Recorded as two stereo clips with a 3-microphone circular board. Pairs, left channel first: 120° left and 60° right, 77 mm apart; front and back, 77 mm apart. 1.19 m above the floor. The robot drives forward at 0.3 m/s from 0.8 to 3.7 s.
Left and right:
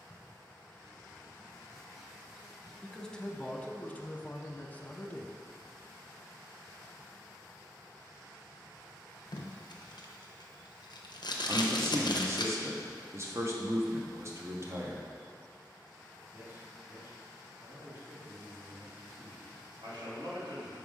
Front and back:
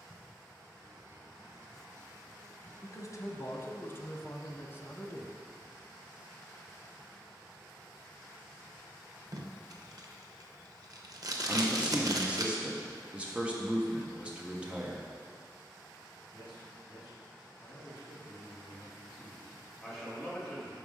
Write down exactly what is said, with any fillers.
Because her bottle was to her father next Saturday. Unconceived insisted his first movement was to retire.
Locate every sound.
2.8 s a man speaking: 35° left, 0.8 m; by 5.4 s 55° left, 0.6 m
9.3 s tape being pulled: 145° left, 0.7 m
11.5 s a man speaking: 105° right, 1.0 m
16.3 s a man speaking: 10° right, 2 m
19.8 s a man speaking: 85° right, 1.9 m